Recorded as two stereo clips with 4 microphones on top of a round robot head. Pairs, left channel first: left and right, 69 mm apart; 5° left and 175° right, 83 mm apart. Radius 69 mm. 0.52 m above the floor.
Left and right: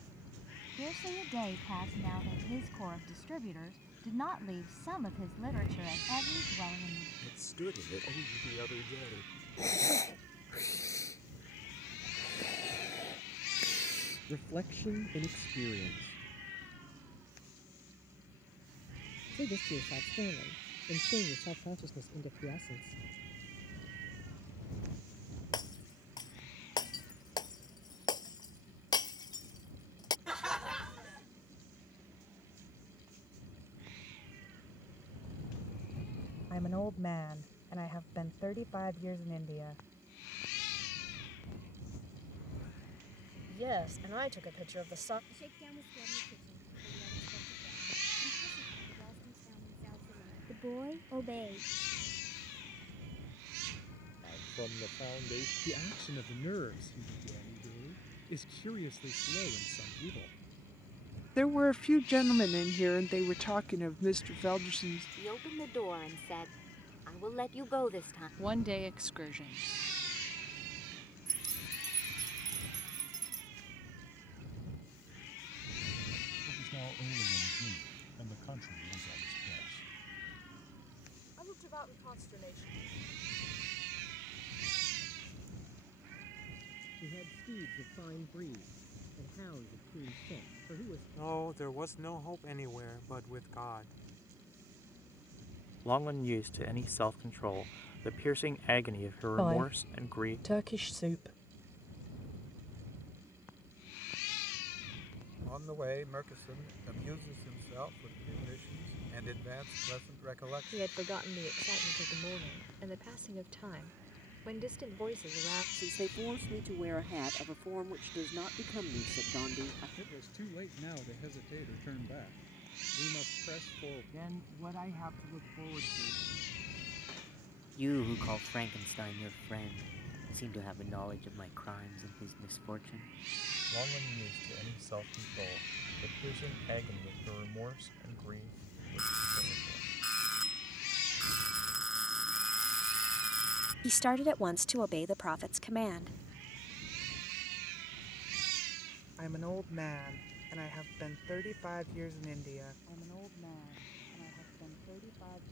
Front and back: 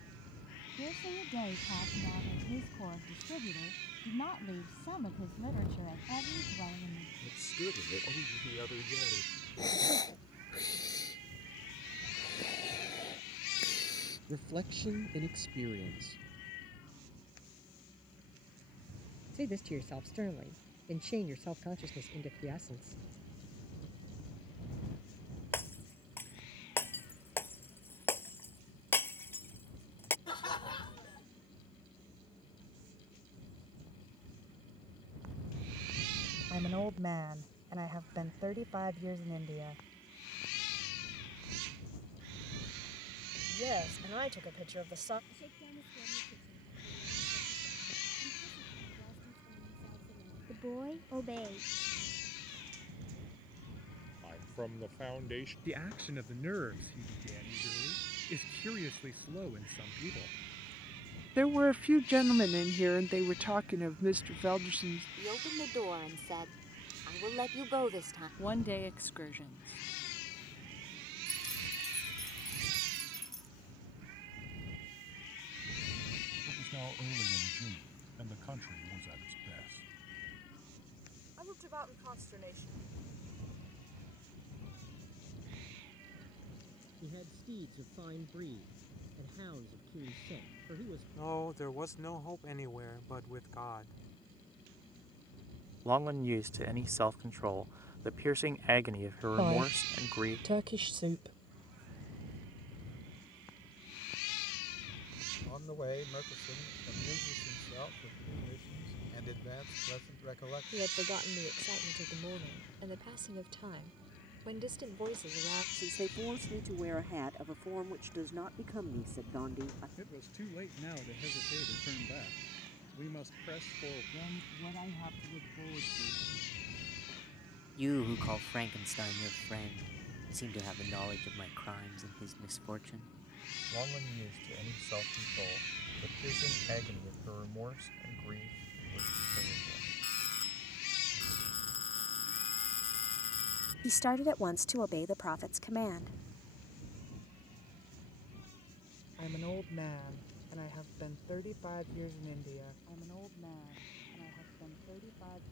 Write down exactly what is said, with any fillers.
Piercing a day passed now that his corps of distributors did not leave some of his literature at every dwelling in the... It stood in it only the other day. Reflection and experience. Say this to yourself sternly, then chain your self-consciousness into quiescence. I'm an old man, and I have been thirty-five years in India. Yes, and I took a picture of the sun. Shake down the square in the kitchen. The boy obeyed. From the foundation, the action of the nerves, he began eagerly, is curiously slow in some people. There were a few gentlemen in here, and they were talking of Mister Felderson's... He opened the door and said, I will let you go this time. One-day excursions. It was now early in June, and the country was at its best. I looked about in consternation. He had steeds of fine breed, and hounds of keen scent, for he was... No, there was no hope anywhere but with God. Long unused to any self-control, the piercing agony of her remorse Five. and grief... Turkish soup. On the way, Murchison amuses himself with premonitions and advanced pleasant recollections. He had forgotten the excitement of the morning and the passing of time, when distant voices aroused. Since they force me to wear a hat of a form which does not become me, said Dondi. It was too late now to hesitate or turn back. We must press forward. Then what I have to look forward to. You who call Frankenstein your friend seem to have the knowledge of my crimes and his misfortune. Long unused to any self-control, the piercing agony of her remorse and grief was painful. He started at once to obey the prophet's command. I'm an old man, and I have been thirty-five years in India. I'm an old man, and I have been thirty-five years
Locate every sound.
0.8 s a woman speaking: 5° right
7.2 s a woman speaking: 50° left
9.6 s breathing: 45° left
14.3 s a man speaking: 160° left
19.3 s a man speaking: 105° left
25.5 s breaking glass: 70° left
30.3 s laughter: 10° right
36.5 s a woman speaking: 145° left
43.5 s a woman speaking: 135° right
45.3 s a woman speaking: 5° left
50.5 s a woman speaking: 115° right
54.2 s a man speaking: 95° left
55.6 s a man speaking: 115° left
61.4 s a woman speaking: 145° left
65.2 s a woman speaking: 155° left
68.4 s a woman speaking: 30° right
71.3 s keys jangling: 80° right
76.5 s a man speaking: 120° left
81.4 s a woman speaking: 130° left
87.0 s a man speaking: 150° left
91.2 s a man speaking: 50° left
95.8 s a man speaking: 140° left
99.4 s a woman speaking: straight behind
105.5 s a man speaking: 35° right
110.7 s a woman speaking: 165° right
115.7 s a woman speaking: 135° right
120.0 s a man speaking: 55° left
124.1 s a woman speaking: 30° right
127.8 s a man speaking: 100° left
133.7 s a man speaking: 120° right
139.0 s a doorbell: 5° right
143.8 s a woman speaking: 10° left
149.2 s a woman speaking: straight ahead
152.9 s a woman speaking: 50° left